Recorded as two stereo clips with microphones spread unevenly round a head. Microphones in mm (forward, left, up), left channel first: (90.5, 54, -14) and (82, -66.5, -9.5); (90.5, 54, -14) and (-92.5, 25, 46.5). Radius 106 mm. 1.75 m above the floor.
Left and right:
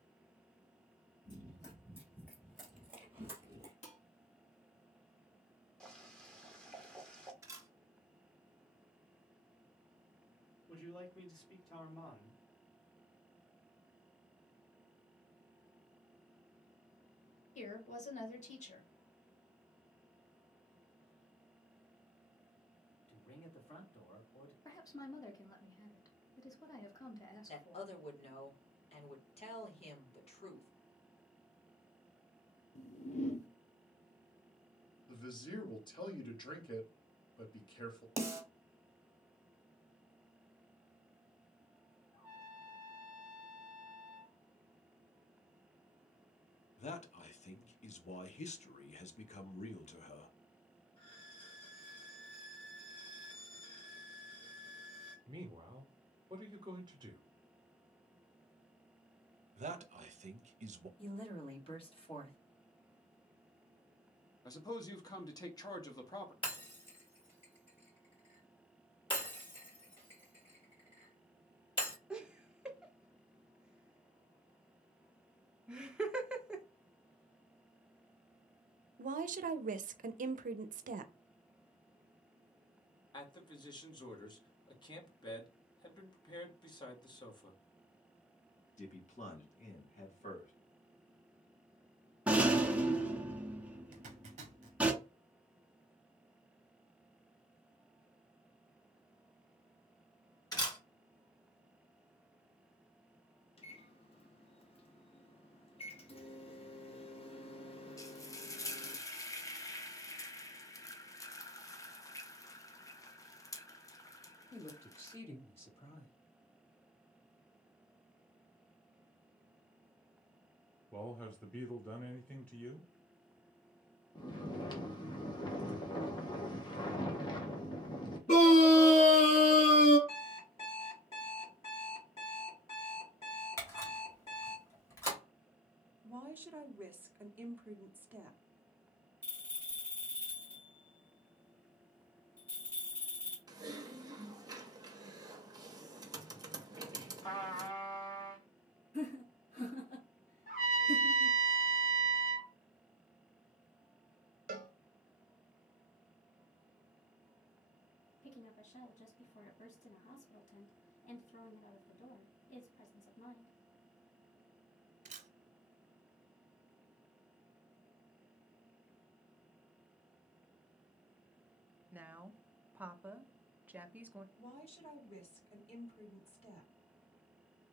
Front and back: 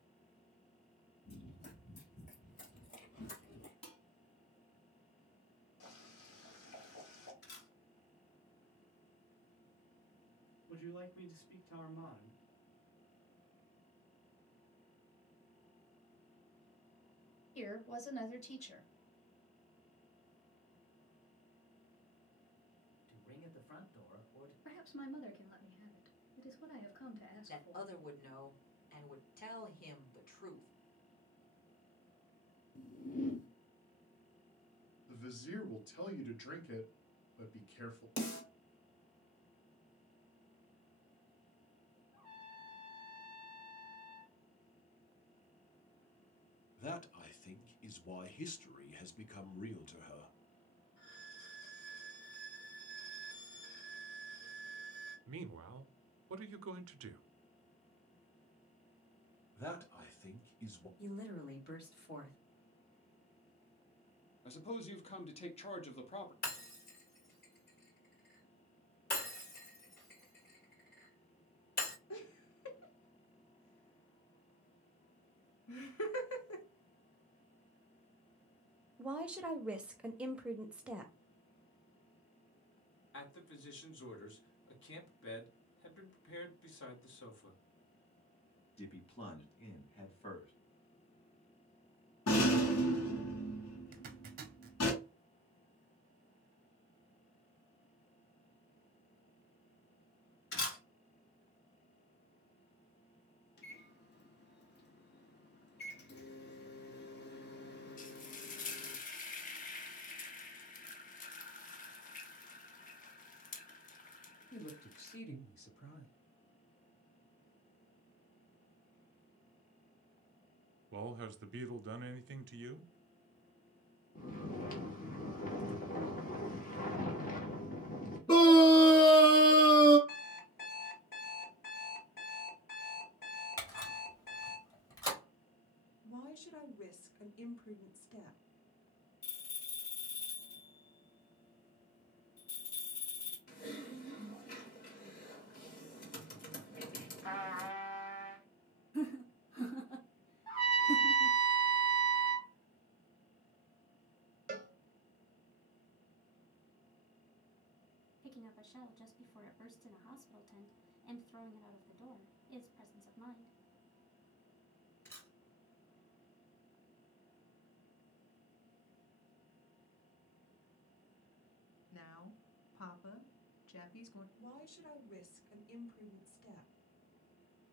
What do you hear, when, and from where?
1.2 s running footsteps: 75° left, 2 m; by 3.7 s 55° right, 2 m
3.8 s dishes clattering: 75° left, 1.7 m
5.8 s boiling: 5° left, 1.2 m
7.4 s a camera shutter: 40° right, 1.1 m
10.7 s a man speaking: 25° left, 1.4 m
17.6 s a woman speaking: 70° left, 1.6 m
23.1 s a man speaking: 50° left, 2.0 m
24.6 s a woman speaking: 25° left, 1.4 m
27.5 s a woman speaking: 60° left, 1.5 m
32.8 s a whoosh: 60° left, 0.6 m
35.1 s a man speaking: 35° left, 1.3 m
38.2 s a snare drum: 35° right, 1.5 m
42.1 s a trumpet: 40° left, 1.8 m
46.8 s a man speaking: 60° left, 0.6 m
51.0 s a violin: 40° left, 2 m
55.3 s a man speaking: 165° right, 0.5 m
59.6 s a man speaking: 75° right, 0.7 m
61.0 s a woman speaking: 45° left, 2.0 m
64.5 s a man speaking: 70° left, 0.7 m
66.4 s breaking glass: 50° left, 2.5 m
72.1 s laughter: 10° right, 1.0 m
79.0 s a woman speaking: 85° right, 0.5 m
83.1 s a man speaking: 35° left, 1.4 m
88.8 s a man speaking: 75° left, 1.7 m
92.3 s a rattle: 15° right, 1.0 m
93.9 s a zipper: 135° right, 0.6 m
100.5 s a camera shutter: 30° left, 1.8 m
103.6 s a microwave: 50° left, 0.9 m
108.0 s frying: 50° left, 0.7 m
114.5 s a woman speaking: 40° left, 2.5 m
120.9 s a man speaking: 170° left, 0.6 m
124.2 s snoring: 55° left, 1.1 m
128.3 s a scream: 80° left, 1.9 m
130.1 s an alarm clock: 55° left, 2.5 m
133.6 s a camera shutter: 100° left, 1.3 m
136.0 s a woman speaking: 15° right, 1.0 m
139.2 s a bell: 15° left, 2 m
143.5 s typing on a keyboard: 50° right, 1.0 m
147.2 s a trumpet: 35° left, 2.5 m
148.9 s laughter: 70° left, 1.7 m
150.5 s a trumpet: 80° left, 1.3 m
154.5 s a cowbell: 115° right, 0.5 m
158.2 s a woman speaking: 85° left, 1.3 m
165.1 s a camera shutter: 70° right, 0.6 m
171.9 s a woman speaking: 20° right, 0.6 m
174.3 s a woman speaking: 50° left, 2.5 m